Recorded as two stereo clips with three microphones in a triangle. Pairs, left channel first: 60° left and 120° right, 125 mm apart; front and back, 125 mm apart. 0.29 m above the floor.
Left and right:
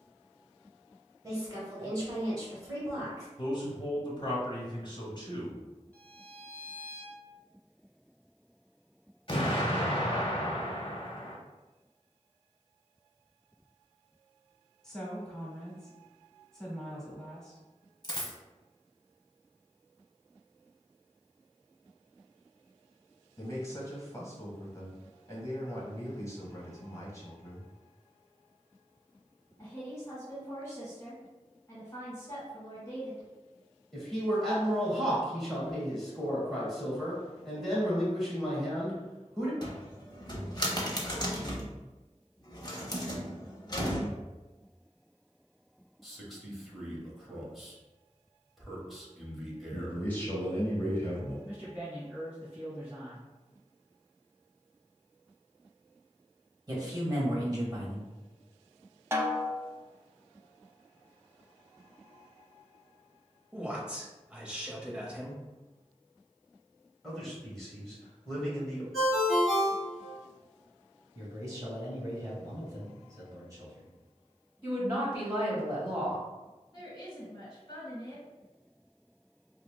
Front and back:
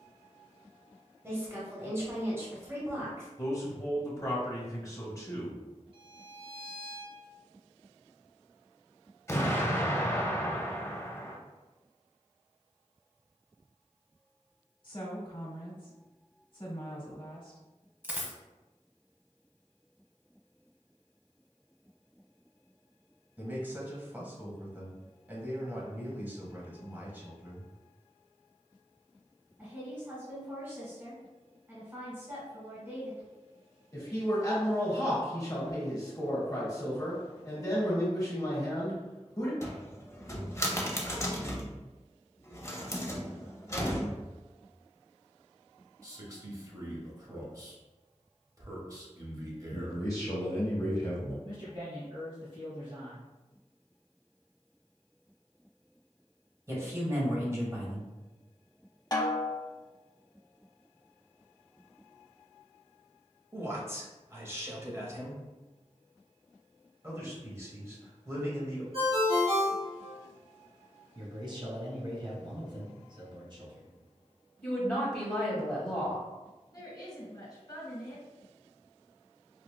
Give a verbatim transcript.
They scuffled inch by inch for three blocks. Those who hold the property think so too. So, comrades, said Miles at last, they make such a fuss over them, and they are not nearly so bright as my children. A hideous husband for her sister, and a fine step for Lord David. If he were Admiral Hawke, he shall pay his score, cried Silver, and then, relinquishing my hand, who did... sixty-three across. Perks in the air. Grace shall at any rate have one. Mister Benyon urged the fielders on. Yet few men were injured by them. What? I shouted at him. Other species living in the... Your Grace shall at any rate have one of them, said Lord Chilford. You would not be liable at law. There isn't much fun in it.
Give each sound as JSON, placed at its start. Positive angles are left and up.
{"t": 1.2, "sound": "a woman speaking", "azimuth_deg": -135, "distance_m": 1.1}
{"t": 3.4, "sound": "a man speaking", "azimuth_deg": 45, "distance_m": 1.2}
{"t": 5.9, "sound": "a violin", "azimuth_deg": 135, "distance_m": 0.7}
{"t": 9.3, "sound": "an explosion", "azimuth_deg": 60, "distance_m": 0.7}
{"t": 14.8, "sound": "a woman speaking", "azimuth_deg": -25, "distance_m": 1.4}
{"t": 18.0, "sound": "a dropped coin", "azimuth_deg": 110, "distance_m": 1.0}
{"t": 23.4, "sound": "a man speaking", "azimuth_deg": 110, "distance_m": 1.2}
{"t": 29.6, "sound": "a woman speaking", "azimuth_deg": 115, "distance_m": 1.3}
{"t": 33.9, "sound": "a man speaking", "azimuth_deg": -30, "distance_m": 1.5}
{"t": 39.6, "sound": "a cupboard door", "azimuth_deg": 50, "distance_m": 0.7}
{"t": 46.0, "sound": "a man speaking", "azimuth_deg": 150, "distance_m": 1.0}
{"t": 49.7, "sound": "a man speaking", "azimuth_deg": 0, "distance_m": 1.4}
{"t": 51.4, "sound": "a man speaking", "azimuth_deg": 170, "distance_m": 1.9}
{"t": 56.7, "sound": "a man speaking", "azimuth_deg": -135, "distance_m": 1.3}
{"t": 59.1, "sound": "a snare drum", "azimuth_deg": -55, "distance_m": 0.6}
{"t": 63.5, "sound": "a man speaking", "azimuth_deg": 175, "distance_m": 0.9}
{"t": 67.0, "sound": "a man speaking", "azimuth_deg": 145, "distance_m": 1.6}
{"t": 68.9, "sound": "a ringtone", "azimuth_deg": 145, "distance_m": 1.7}
{"t": 71.2, "sound": "a man speaking", "azimuth_deg": -165, "distance_m": 1.3}
{"t": 74.6, "sound": "a woman speaking", "azimuth_deg": -70, "distance_m": 1.4}
{"t": 76.7, "sound": "a woman speaking", "azimuth_deg": 30, "distance_m": 1.7}